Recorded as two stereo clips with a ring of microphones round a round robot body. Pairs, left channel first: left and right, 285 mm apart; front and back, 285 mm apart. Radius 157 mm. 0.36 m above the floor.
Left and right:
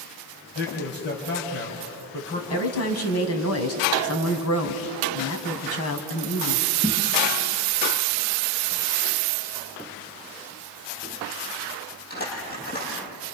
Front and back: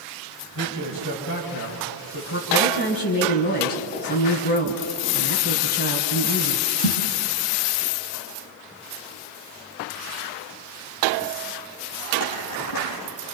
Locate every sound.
0.6 s a man speaking: 40° left, 3 m
2.5 s a woman speaking: 55° left, 3 m
6.8 s a snare drum: 5° right, 4.5 m
12.1 s crumpling: 35° left, 9 m